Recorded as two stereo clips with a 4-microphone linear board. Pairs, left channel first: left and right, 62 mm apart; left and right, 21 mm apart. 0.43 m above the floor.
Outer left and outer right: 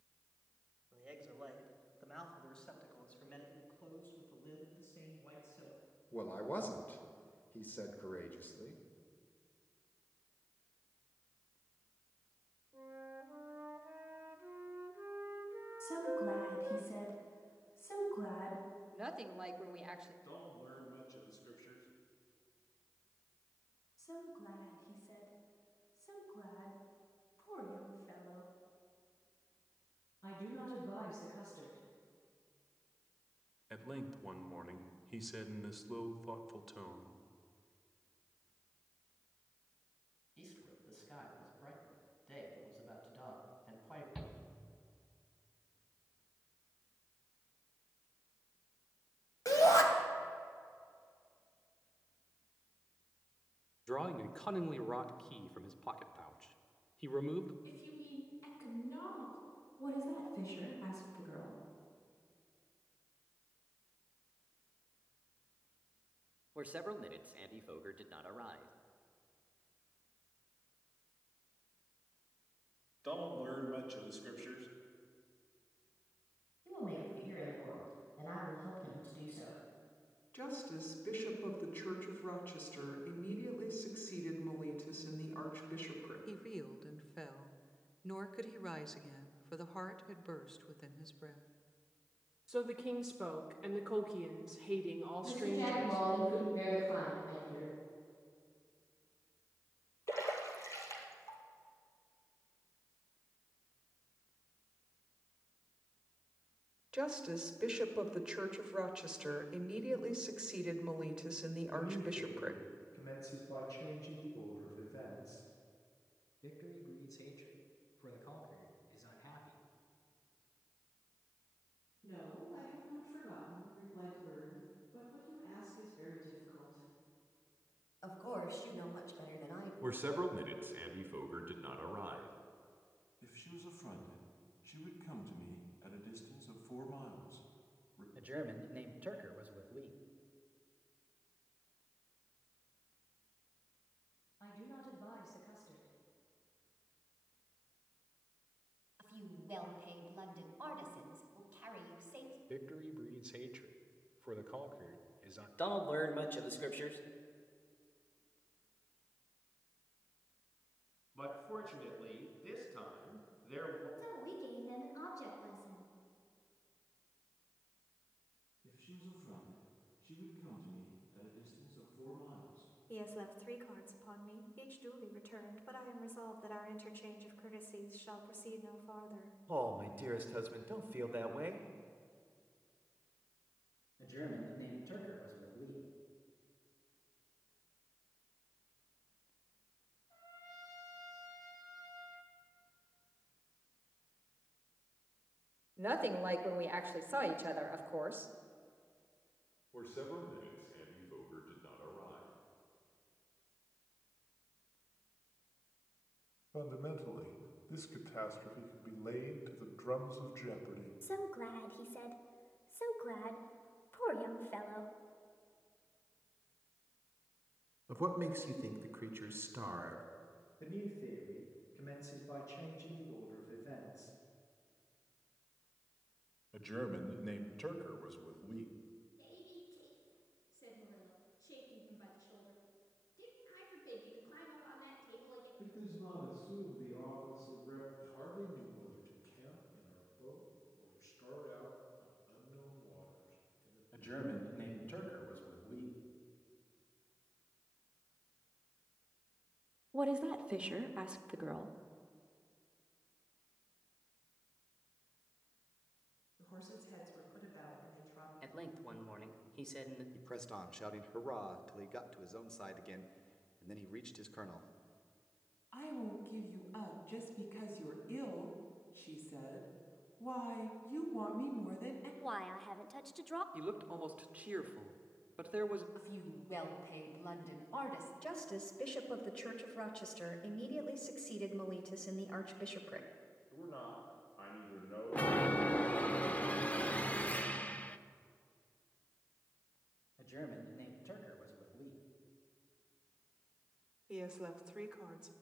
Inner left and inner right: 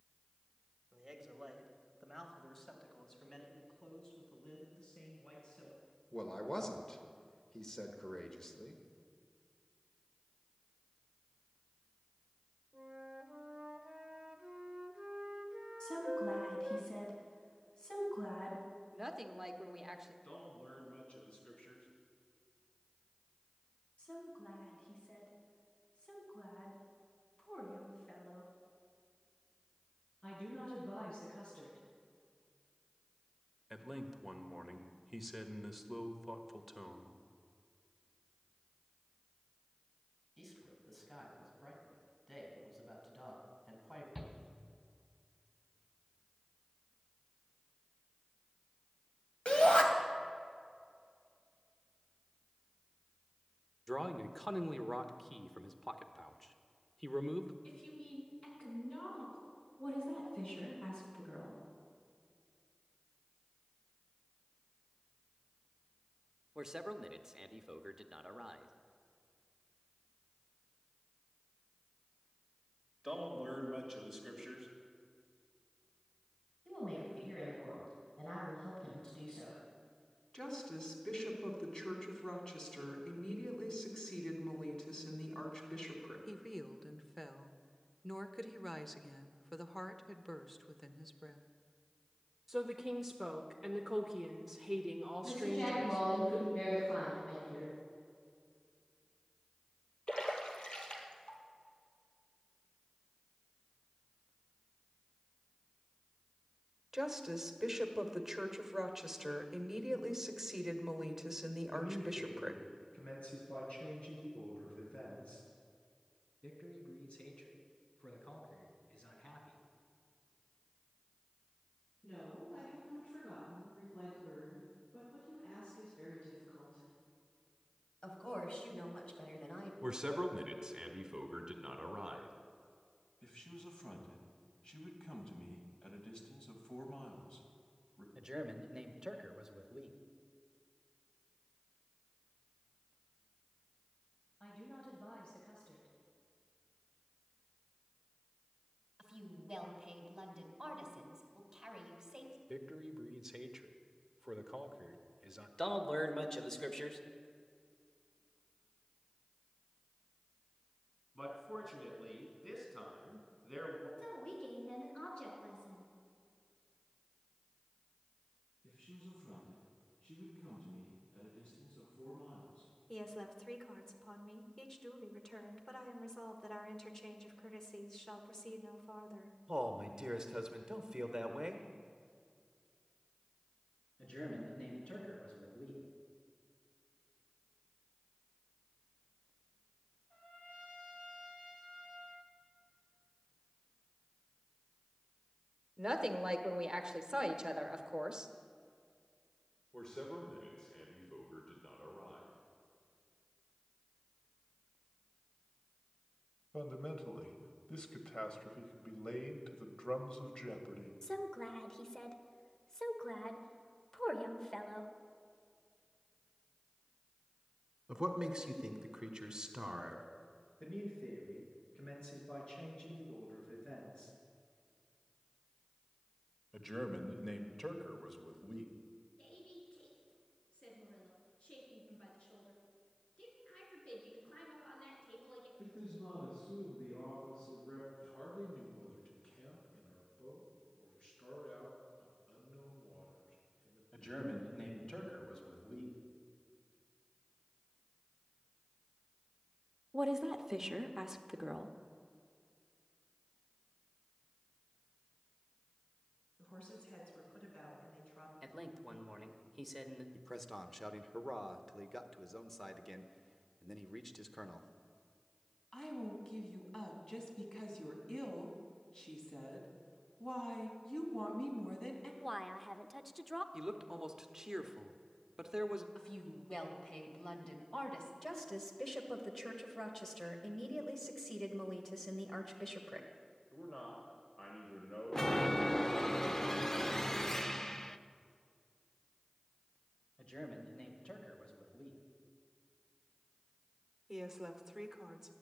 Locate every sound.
0.9 s a man speaking: 25° right (ahead or behind), 1.9 m; by 5.8 s 45° left (ahead or behind), 4.5 m
6.1 s a man speaking: 30° left (ahead or behind), 1.3 m
12.7 s a flute: 30° right (ahead or behind), 1.1 m
15.8 s a woman speaking: 45° left (ahead or behind), 3.5 m
18.9 s a woman speaking: 10° right (ahead or behind), 1.1 m
20.2 s a man speaking: 75° left (ahead or behind), 4 m
24.0 s a woman speaking: 65° left (ahead or behind), 4 m
30.2 s a woman speaking: 75° left (ahead or behind), 6 m
33.7 s a man speaking: centre (ahead or behind), 1.4 m
40.4 s a man speaking: 15° left (ahead or behind), 4.5 m
44.1 s a shout: 5° left (ahead or behind), 3 m
49.5 s a shout: 65° left (ahead or behind), 2.5 m
53.9 s a man speaking: 10° left (ahead or behind), 0.9 m
57.6 s a woman speaking: 55° left (ahead or behind), 5 m
59.8 s a woman speaking: 65° left (ahead or behind), 5.5 m
66.5 s a man speaking: 25° right (ahead or behind), 0.8 m
73.0 s a man speaking: 5° left (ahead or behind), 2.5 m
76.7 s a woman speaking: 35° left (ahead or behind), 3.5 m
80.3 s a woman speaking: 35° left (ahead or behind), 3 m
86.3 s a woman speaking: 10° left (ahead or behind), 0.9 m
92.5 s a woman speaking: 10° right (ahead or behind), 1.0 m
95.2 s a woman speaking: 60° left (ahead or behind), 4 m
100.1 s a splash: 55° left (ahead or behind), 2 m
106.9 s a woman speaking: 15° right (ahead or behind), 1.4 m
111.7 s a man speaking: 75° left (ahead or behind), 6 m
116.4 s a man speaking: 70° left (ahead or behind), 3.5 m
122.0 s a woman speaking: 80° left, 6.5 m
128.0 s a woman speaking: 60° left (ahead or behind), 3 m
129.8 s a man speaking: 35° right (ahead or behind), 1.5 m
133.2 s a man speaking: 50° left (ahead or behind), 3 m
138.2 s a man speaking: 25° right (ahead or behind), 1.3 m
144.4 s a woman speaking: 60° left (ahead or behind), 2 m
149.0 s a woman speaking: 20° right (ahead or behind), 2.5 m
152.5 s a man speaking: 15° right (ahead or behind), 1.1 m
155.6 s a man speaking: 30° left (ahead or behind), 1.4 m
161.2 s a man speaking: 10° left (ahead or behind), 4.5 m
164.0 s a woman speaking: 65° left (ahead or behind), 4.5 m
168.6 s a man speaking: 65° left (ahead or behind), 4.5 m
172.9 s a woman speaking: 30° left (ahead or behind), 1.5 m
179.5 s a man speaking: 30° right (ahead or behind), 1.1 m
184.0 s a man speaking: 65° left (ahead or behind), 5.5 m
190.1 s a trumpet: 70° left (ahead or behind), 2.5 m
195.8 s a woman speaking: 35° right (ahead or behind), 1.1 m
199.7 s a man speaking: 35° left (ahead or behind), 1.8 m
206.5 s a man speaking: 50° left (ahead or behind), 1.6 m
211.0 s a woman speaking: 35° left (ahead or behind), 1.3 m
217.9 s a man speaking: 40° right (ahead or behind), 1.6 m
220.6 s a man speaking: 60° left (ahead or behind), 5 m
226.5 s a man speaking: centre (ahead or behind), 1.6 m
229.2 s a woman speaking: 70° left (ahead or behind), 5.5 m
235.6 s a man speaking: 55° left (ahead or behind), 5 m
238.0 s a man speaking: 60° left (ahead or behind), 5 m
243.9 s a man speaking: 35° left (ahead or behind), 3 m
249.9 s a woman speaking: 20° right (ahead or behind), 0.8 m
256.4 s a woman speaking: 65° left (ahead or behind), 5.5 m
258.4 s a man speaking: 10° left (ahead or behind), 1.3 m
260.1 s a man speaking: 10° left (ahead or behind), 0.9 m
265.7 s a woman speaking: 40° left (ahead or behind), 3 m
272.2 s a woman speaking: 5° left (ahead or behind), 0.7 m
273.5 s a man speaking: 25° right (ahead or behind), 0.9 m
275.9 s a woman speaking: 45° left (ahead or behind), 2 m
278.2 s a woman speaking: 15° left (ahead or behind), 1.6 m
283.5 s a man speaking: 50° left (ahead or behind), 2 m
285.1 s a chime: 25° left (ahead or behind), 0.5 m
290.2 s a man speaking: 55° left (ahead or behind), 2.5 m
294.1 s a woman speaking: 15° right (ahead or behind), 1.3 m